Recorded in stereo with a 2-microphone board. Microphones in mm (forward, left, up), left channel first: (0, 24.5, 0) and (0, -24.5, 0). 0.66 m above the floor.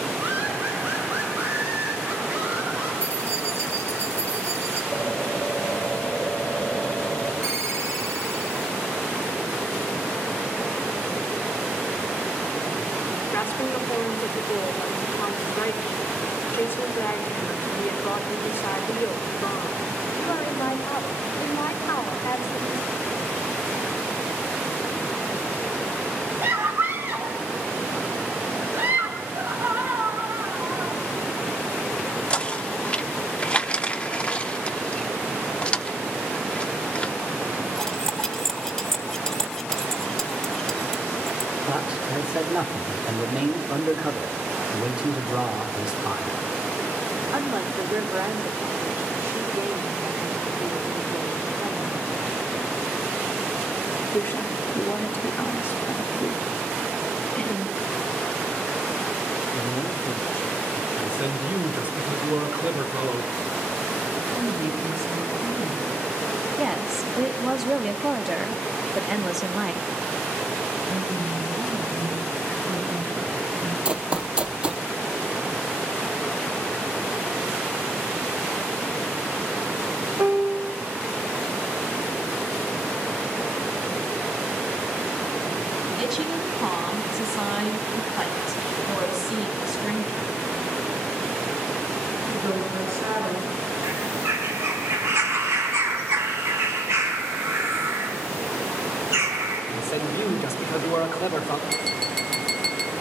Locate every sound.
0.2 s laughter: 45° right (ahead or behind), 8.5 m; by 2.9 s 50° right (ahead or behind), 10.5 m
3.0 s keys jangling: 70° right (ahead or behind), 5 m
4.9 s a drill: 20° left (ahead or behind), 7 m
7.4 s a ringtone: 75° right (ahead or behind), 1.7 m
13.3 s a woman speaking: 50° left (ahead or behind), 2 m
20.2 s a woman speaking: 75° left (ahead or behind), 3.5 m
26.4 s a scream: 50° right (ahead or behind), 3 m
32.3 s knocking: 25° left (ahead or behind), 0.9 m
37.8 s cutlery clinking: 10° left (ahead or behind), 1.3 m
41.7 s a man speaking: 25° right (ahead or behind), 2.5 m
47.3 s a woman speaking: 55° right (ahead or behind), 2 m
54.1 s a woman speaking: 50° left (ahead or behind), 1.4 m
57.3 s laughter: 25° left (ahead or behind), 3.5 m
59.5 s a man speaking: 50° left (ahead or behind), 1.7 m
61.0 s a man speaking: 40° right (ahead or behind), 2.5 m
64.3 s a woman speaking: 70° right (ahead or behind), 6.5 m
66.6 s a woman speaking: 10° right (ahead or behind), 1.0 m
70.8 s a woman speaking: 80° right, 4.5 m
73.8 s running footsteps: 20° right (ahead or behind), 0.8 m
80.2 s a piano: 65° right (ahead or behind), 1.8 m
86.0 s a woman speaking: 5° right (ahead or behind), 4.5 m
92.3 s a woman speaking: 70° right (ahead or behind), 7.5 m
93.8 s a bird: 85° right, 4.5 m
99.7 s a man speaking: 70° left (ahead or behind), 2.5 m
101.7 s tapping: 10° left (ahead or behind), 3 m